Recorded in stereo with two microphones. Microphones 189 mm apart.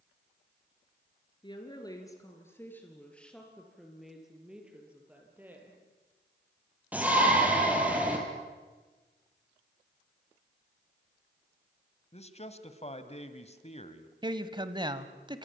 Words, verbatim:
The younger lady's conversation would have shocked the prim maids and matrons of that day. This justified Davy's theory. Here you've come now to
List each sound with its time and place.
1.4 s a woman speaking: 25° left (ahead or behind), 3 m; by 5.8 s 10° right (ahead or behind), 5.5 m
6.9 s a shout: 10° right (ahead or behind), 6.5 m
12.1 s a man speaking: 35° left (ahead or behind), 1.7 m
14.2 s a man speaking: 25° right (ahead or behind), 1.3 m